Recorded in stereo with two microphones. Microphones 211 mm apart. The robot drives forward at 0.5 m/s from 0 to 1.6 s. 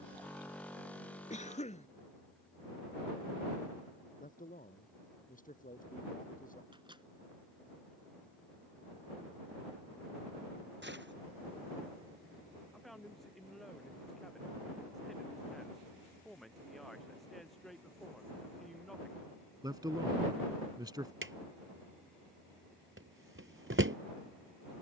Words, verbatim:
Left alone, Mister Floatsby wrapped his up. I found him sitting alone in his cabin, his head in his hands, tormenting the eyes that stared straight before him, seeing nothing. Left alone, Mister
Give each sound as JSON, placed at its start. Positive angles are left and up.
{"t": 1.3, "sound": "a cough", "side_deg": 35}
{"t": 4.2, "sound": "a man speaking", "side_deg": 40}
{"t": 6.7, "sound": "a microwave", "side_deg": -20}
{"t": 10.8, "sound": "a gunshot", "side_deg": -55}
{"t": 12.7, "sound": "a man speaking", "side_deg": 0}
{"t": 19.6, "sound": "a man speaking", "side_deg": -20}
{"t": 21.2, "sound": "a drawer", "side_deg": -70}